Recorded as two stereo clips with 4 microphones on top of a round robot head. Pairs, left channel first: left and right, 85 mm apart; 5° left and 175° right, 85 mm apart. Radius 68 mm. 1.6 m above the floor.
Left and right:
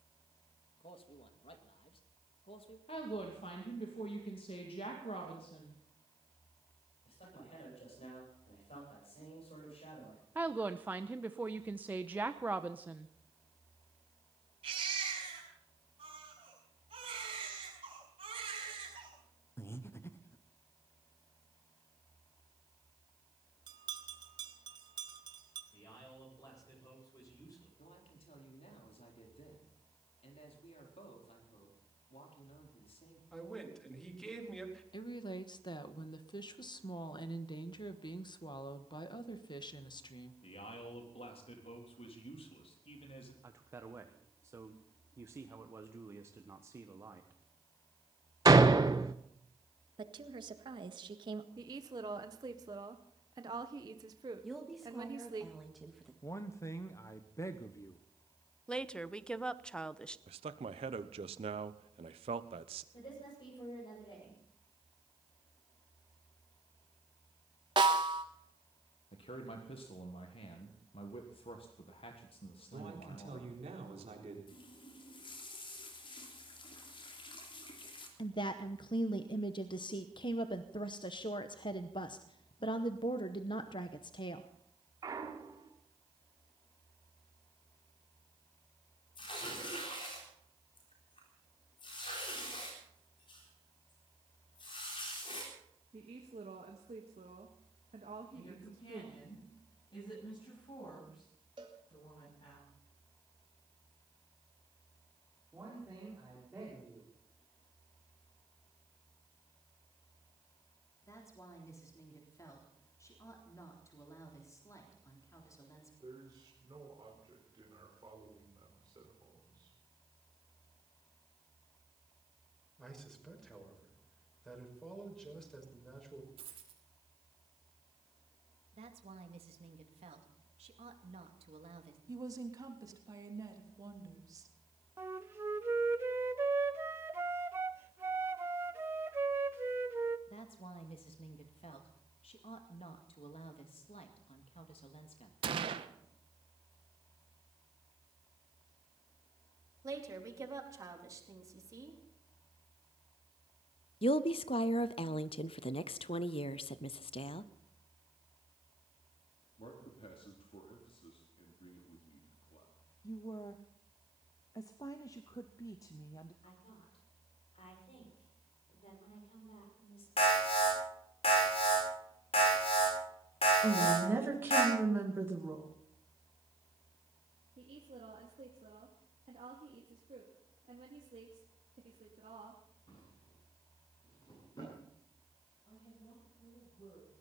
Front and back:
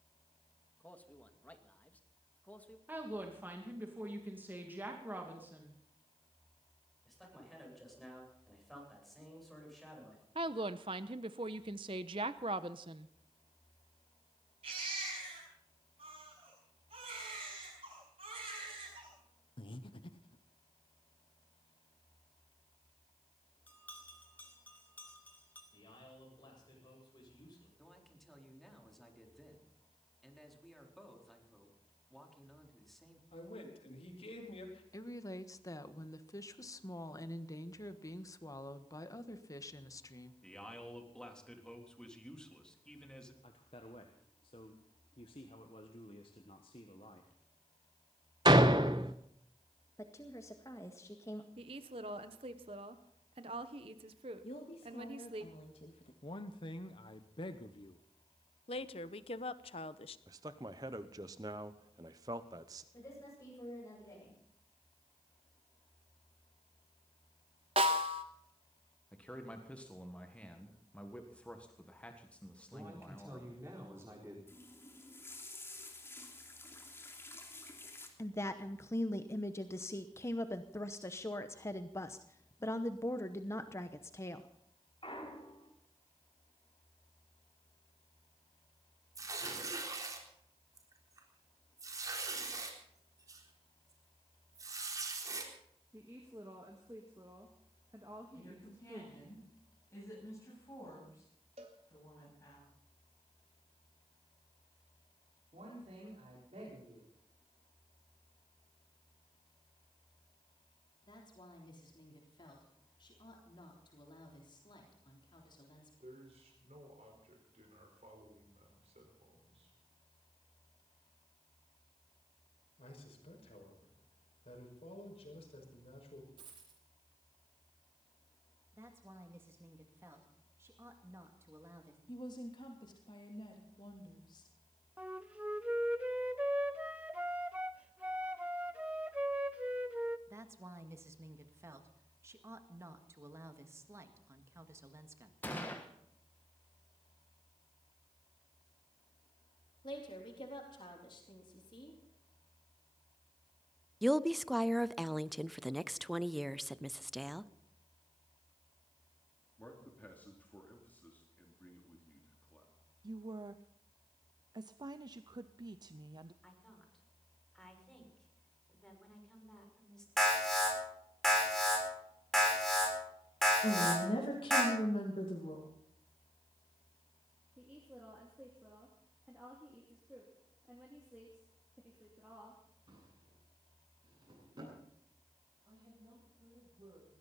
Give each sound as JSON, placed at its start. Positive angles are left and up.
{"t": 0.8, "sound": "a man speaking", "azimuth_deg": 80, "distance_m": 2.5}
{"t": 2.9, "sound": "a woman speaking", "azimuth_deg": 120, "distance_m": 2.5}
{"t": 7.0, "sound": "a man speaking", "azimuth_deg": 95, "distance_m": 9.0}
{"t": 10.3, "sound": "a woman speaking", "azimuth_deg": -165, "distance_m": 0.7}
{"t": 14.6, "sound": "a baby crying", "azimuth_deg": -135, "distance_m": 6.5}
{"t": 19.6, "sound": "breathing", "azimuth_deg": 25, "distance_m": 1.0}
{"t": 23.7, "sound": "a bell", "azimuth_deg": -70, "distance_m": 1.4}
{"t": 25.7, "sound": "a man speaking", "azimuth_deg": 40, "distance_m": 8.0}
{"t": 27.8, "sound": "a man speaking", "azimuth_deg": 95, "distance_m": 4.0}
{"t": 33.3, "sound": "a man speaking", "azimuth_deg": 5, "distance_m": 4.0}
{"t": 34.9, "sound": "a woman speaking", "azimuth_deg": 55, "distance_m": 1.4}
{"t": 40.4, "sound": "a man speaking", "azimuth_deg": 90, "distance_m": 3.5}
{"t": 43.4, "sound": "a man speaking", "azimuth_deg": -30, "distance_m": 1.2}
{"t": 48.5, "sound": "a door slam", "azimuth_deg": -140, "distance_m": 0.7}
{"t": 50.0, "sound": "a woman speaking", "azimuth_deg": -60, "distance_m": 1.7}
{"t": 51.6, "sound": "a woman speaking", "azimuth_deg": -145, "distance_m": 1.2}
{"t": 54.4, "sound": "a woman speaking", "azimuth_deg": 0, "distance_m": 1.7}
{"t": 56.2, "sound": "a man speaking", "azimuth_deg": 35, "distance_m": 0.9}
{"t": 58.7, "sound": "a woman speaking", "azimuth_deg": 10, "distance_m": 0.9}
{"t": 60.3, "sound": "a man speaking", "azimuth_deg": -115, "distance_m": 0.9}
{"t": 62.9, "sound": "a woman speaking", "azimuth_deg": 60, "distance_m": 9.0}
{"t": 67.8, "sound": "a snare drum", "azimuth_deg": -140, "distance_m": 1.0}
{"t": 69.1, "sound": "a man speaking", "azimuth_deg": 80, "distance_m": 1.7}
{"t": 72.7, "sound": "a man speaking", "azimuth_deg": -105, "distance_m": 4.0}
{"t": 74.5, "sound": "a running tap", "azimuth_deg": 65, "distance_m": 3.0}
{"t": 78.2, "sound": "a woman speaking", "azimuth_deg": 65, "distance_m": 0.9}
{"t": 85.0, "sound": "a clunk", "azimuth_deg": -45, "distance_m": 2.5}
{"t": 89.2, "sound": "tearing paper", "azimuth_deg": 140, "distance_m": 4.0}
{"t": 95.9, "sound": "a woman speaking", "azimuth_deg": -105, "distance_m": 1.8}
{"t": 98.3, "sound": "a woman speaking", "azimuth_deg": 60, "distance_m": 8.5}
{"t": 101.6, "sound": "a cowbell", "azimuth_deg": -145, "distance_m": 2.0}
{"t": 105.5, "sound": "a man speaking", "azimuth_deg": -165, "distance_m": 5.0}
{"t": 111.0, "sound": "a woman speaking", "azimuth_deg": 35, "distance_m": 3.5}
{"t": 116.0, "sound": "a man speaking", "azimuth_deg": -150, "distance_m": 4.5}
{"t": 122.8, "sound": "a man speaking", "azimuth_deg": 5, "distance_m": 6.0}
{"t": 126.4, "sound": "a dropped coin", "azimuth_deg": -120, "distance_m": 7.0}
{"t": 128.7, "sound": "a woman speaking", "azimuth_deg": -105, "distance_m": 2.5}
{"t": 132.1, "sound": "a woman speaking", "azimuth_deg": -45, "distance_m": 3.0}
{"t": 135.0, "sound": "a flute", "azimuth_deg": -115, "distance_m": 0.5}
{"t": 140.3, "sound": "a woman speaking", "azimuth_deg": 130, "distance_m": 1.7}
{"t": 145.4, "sound": "a gunshot", "azimuth_deg": -70, "distance_m": 1.3}
{"t": 149.8, "sound": "a woman speaking", "azimuth_deg": -40, "distance_m": 3.5}
{"t": 154.0, "sound": "a woman speaking", "azimuth_deg": 95, "distance_m": 0.6}
{"t": 159.6, "sound": "a man speaking", "azimuth_deg": 75, "distance_m": 3.0}
{"t": 163.0, "sound": "a woman speaking", "azimuth_deg": 145, "distance_m": 0.7}
{"t": 166.4, "sound": "a woman speaking", "azimuth_deg": 90, "distance_m": 6.5}
{"t": 170.2, "sound": "an alarm", "azimuth_deg": 90, "distance_m": 8.0}
{"t": 173.6, "sound": "a woman speaking", "azimuth_deg": -25, "distance_m": 2.5}
{"t": 177.6, "sound": "a woman speaking", "azimuth_deg": -95, "distance_m": 2.5}
{"t": 182.9, "sound": "a drawer", "azimuth_deg": 150, "distance_m": 9.5}
{"t": 185.7, "sound": "a woman speaking", "azimuth_deg": 145, "distance_m": 7.0}